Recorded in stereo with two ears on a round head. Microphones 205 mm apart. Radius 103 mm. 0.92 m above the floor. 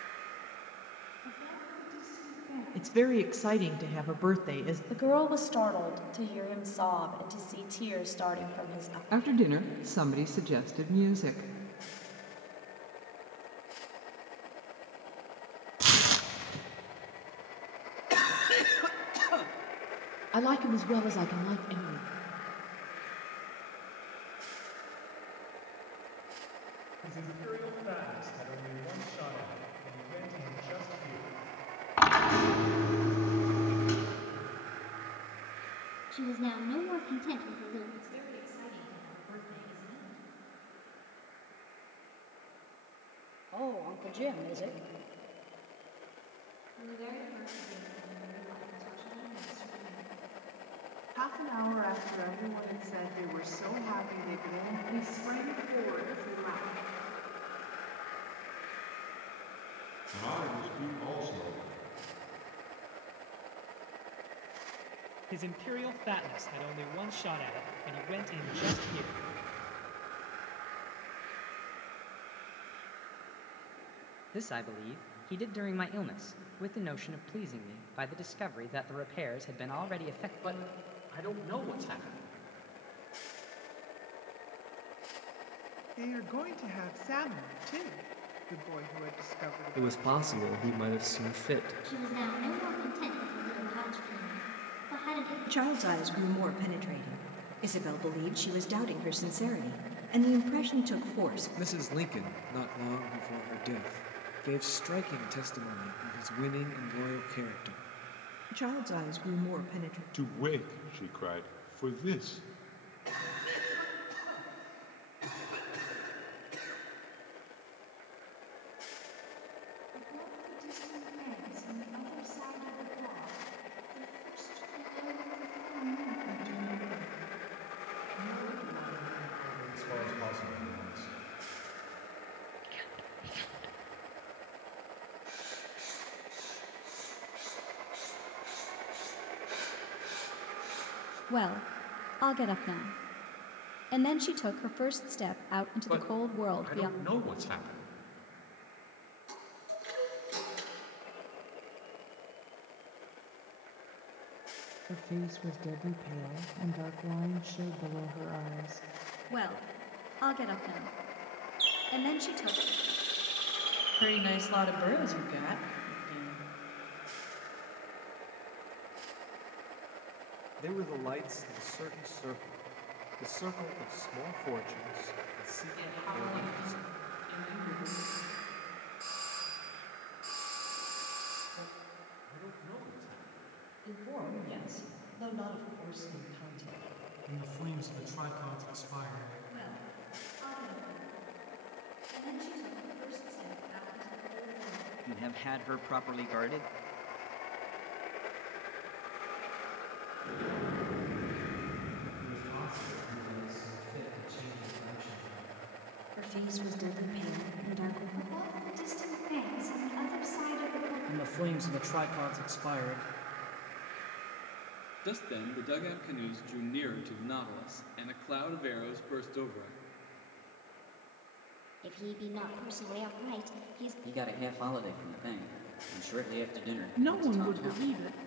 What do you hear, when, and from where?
1.2 s a woman speaking: 80° right, 4.5 m
2.8 s a woman speaking: centre (ahead or behind), 0.8 m
4.9 s a woman speaking: 20° left (ahead or behind), 1.8 m
9.1 s a woman speaking: 65° right (ahead or behind), 0.7 m
15.8 s tearing paper: 60° right (ahead or behind), 0.5 m
18.1 s a cough: 75° left (ahead or behind), 0.8 m
20.3 s a woman speaking: 30° left (ahead or behind), 1.0 m
27.0 s a man speaking: 15° left (ahead or behind), 4 m
32.0 s a drill: 10° left (ahead or behind), 3.5 m
36.1 s a woman speaking: 20° left (ahead or behind), 1.9 m
37.9 s a woman speaking: 50° right (ahead or behind), 5 m
43.5 s a woman speaking: 30° right (ahead or behind), 1.8 m
46.8 s a woman speaking: 15° right (ahead or behind), 7.5 m
51.1 s a woman speaking: 70° right (ahead or behind), 2.5 m
54.9 s a woman speaking: 65° right (ahead or behind), 2.5 m
60.1 s a man speaking: 20° left (ahead or behind), 8 m
65.3 s a man speaking: 30° right (ahead or behind), 0.9 m
68.4 s a whoosh: 35° right (ahead or behind), 2 m
74.3 s a man speaking: centre (ahead or behind), 0.8 m
80.4 s a man speaking: 5° right (ahead or behind), 3 m
86.0 s a woman speaking: 40° left (ahead or behind), 0.9 m
89.8 s a man speaking: 50° right (ahead or behind), 0.8 m
91.8 s a woman speaking: 5° right (ahead or behind), 6.5 m
95.5 s a woman speaking: 50° right (ahead or behind), 1.5 m
101.6 s a man speaking: 40° left (ahead or behind), 0.7 m
108.5 s a woman speaking: 40° right (ahead or behind), 1.0 m
110.1 s a man speaking: 20° left (ahead or behind), 0.9 m
113.0 s a cough: 80° right, 3.5 m
119.9 s a woman speaking: 80° right, 6.5 m
126.2 s a woman speaking: 65° right (ahead or behind), 4.5 m
129.7 s a man speaking: 10° left (ahead or behind), 4.5 m
132.6 s whispering: 40° right (ahead or behind), 0.9 m
135.2 s writing: 50° right (ahead or behind), 3.5 m
141.3 s a woman speaking: 20° left (ahead or behind), 0.5 m
145.9 s a man speaking: 50° left (ahead or behind), 1.4 m
149.3 s a chime: 55° right (ahead or behind), 4 m
154.9 s a woman speaking: 10° right (ahead or behind), 0.6 m
159.3 s a woman speaking: 55° left (ahead or behind), 1.2 m
161.6 s a bird: 75° right (ahead or behind), 5.5 m
164.0 s a woman speaking: 50° left (ahead or behind), 1.5 m
170.6 s a man speaking: 10° right (ahead or behind), 1.3 m
175.7 s a woman speaking: 85° right, 8.5 m
177.8 s a doorbell: 80° right, 6.5 m
181.6 s a man speaking: 55° right (ahead or behind), 3 m
183.8 s a man speaking: 20° right (ahead or behind), 5.5 m
187.3 s a man speaking: 70° right (ahead or behind), 6 m
189.5 s a woman speaking: 35° right (ahead or behind), 9.5 m
195.1 s a man speaking: 55° left (ahead or behind), 0.7 m
200.2 s an explosion: 25° right (ahead or behind), 8 m
202.2 s a man speaking: 55° right (ahead or behind), 5.5 m
206.2 s a woman speaking: 60° right (ahead or behind), 3 m
208.2 s a woman speaking: 85° right, 7.5 m
211.1 s a man speaking: 30° right (ahead or behind), 1.1 m
215.1 s a man speaking: 40° left (ahead or behind), 1.3 m
221.8 s a woman speaking: 25° right (ahead or behind), 1.7 m
224.0 s a man speaking: 15° right (ahead or behind), 1.7 m
227.0 s a woman speaking: 45° right (ahead or behind), 0.7 m